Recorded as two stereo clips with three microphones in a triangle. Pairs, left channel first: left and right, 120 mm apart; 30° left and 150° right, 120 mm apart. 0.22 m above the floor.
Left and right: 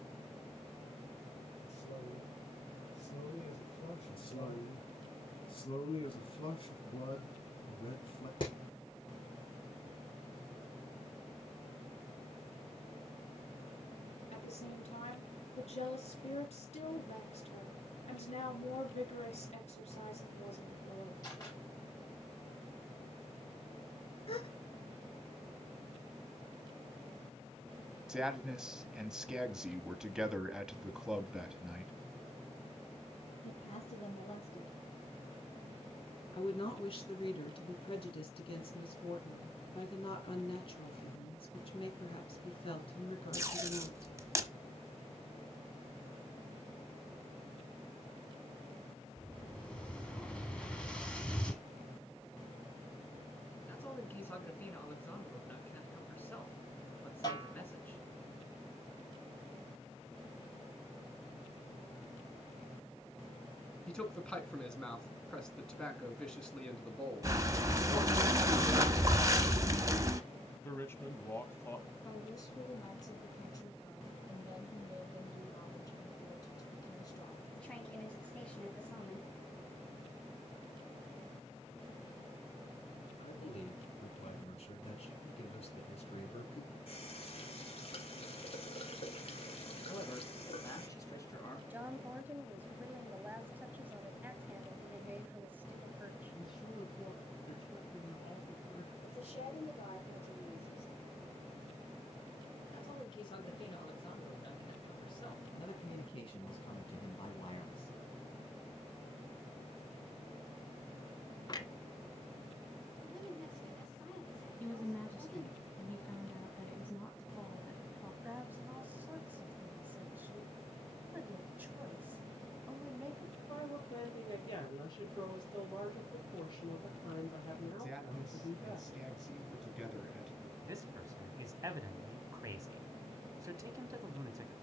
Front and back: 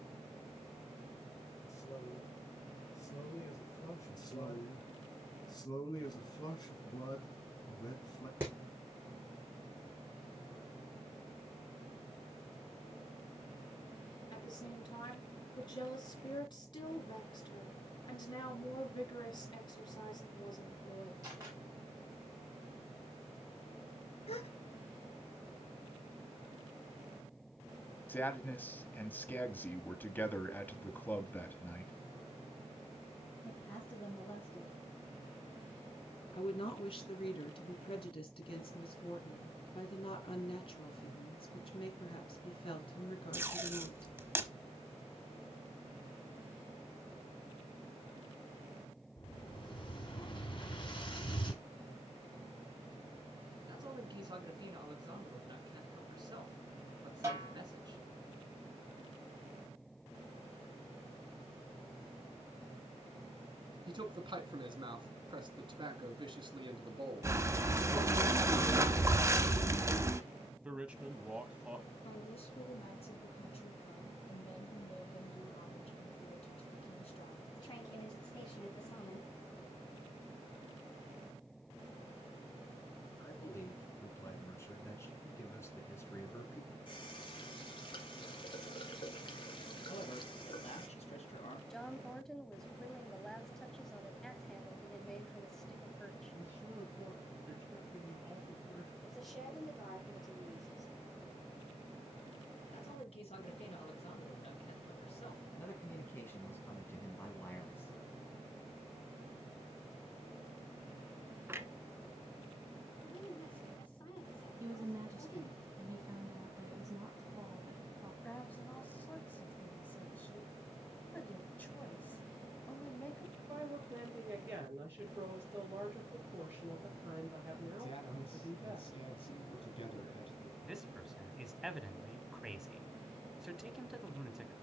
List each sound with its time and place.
1.6 s a man speaking: 90° left, 4 m
4.1 s a man speaking: 75° left, 2.5 m
8.4 s hammering: 140° left, 4.5 m
14.3 s a woman speaking: 80° left, 3.5 m
21.2 s a camera shutter: 150° left, 4.5 m
24.3 s a gasp: 55° left, 0.7 m
28.1 s a man speaking: 15° right, 1.0 m
33.4 s a woman speaking: 110° left, 3 m
36.3 s a woman speaking: 60° left, 2.5 m
43.3 s tape being pulled: 105° right, 1.0 m
49.2 s an explosion: 10° left, 1.7 m
53.7 s a man speaking: 165° left, 2.5 m
57.2 s a snare drum: 145° left, 5.5 m
63.9 s a man speaking: 170° left, 1.9 m
67.2 s breathing: 115° right, 0.9 m
70.6 s a man speaking: 140° left, 1.1 m
72.0 s a woman speaking: 35° left, 3 m
77.5 s a woman speaking: 15° left, 1.9 m
83.2 s a man speaking: 95° left, 2.5 m
86.9 s a running tap: 70° left, 1.7 m
89.9 s a man speaking: 30° left, 2.5 m
91.7 s a woman speaking: 50° right, 1.0 m
96.3 s a man speaking: 140° left, 5 m
99.0 s a woman speaking: 120° left, 4 m
102.7 s a man speaking: 50° left, 3.5 m
105.5 s a man speaking: 95° left, 1.6 m
111.5 s a clunk: 145° left, 0.6 m
113.0 s a woman speaking: 5° left, 1.9 m
114.6 s a woman speaking: 160° left, 1.4 m
118.2 s a woman speaking: 30° right, 1.6 m
123.4 s a woman speaking: 140° left, 4 m
127.8 s a man speaking: straight ahead, 3 m
130.6 s a man speaking: 65° right, 1.0 m